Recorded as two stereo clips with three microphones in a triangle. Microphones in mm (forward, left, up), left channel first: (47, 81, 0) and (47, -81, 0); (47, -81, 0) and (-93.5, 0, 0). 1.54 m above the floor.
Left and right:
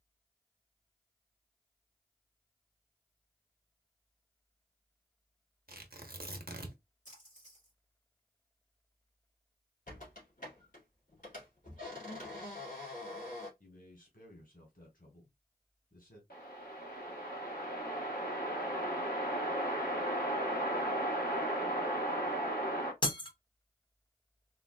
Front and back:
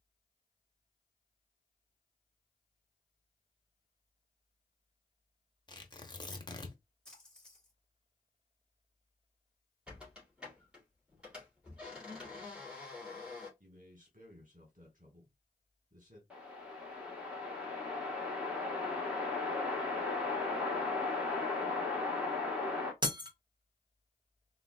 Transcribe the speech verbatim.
You may spare yourself that trouble. This set.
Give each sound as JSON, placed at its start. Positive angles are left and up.
{"t": 5.7, "sound": "tearing paper", "azimuth_deg": -90, "distance_m": 0.7}
{"t": 7.0, "sound": "a splash", "azimuth_deg": 55, "distance_m": 1.9}
{"t": 9.9, "sound": "a squeak", "azimuth_deg": 65, "distance_m": 1.8}
{"t": 13.6, "sound": "a man speaking", "azimuth_deg": 115, "distance_m": 0.9}
{"t": 16.3, "sound": "a whoosh", "azimuth_deg": 65, "distance_m": 1.3}
{"t": 23.0, "sound": "breaking glass", "azimuth_deg": 115, "distance_m": 0.7}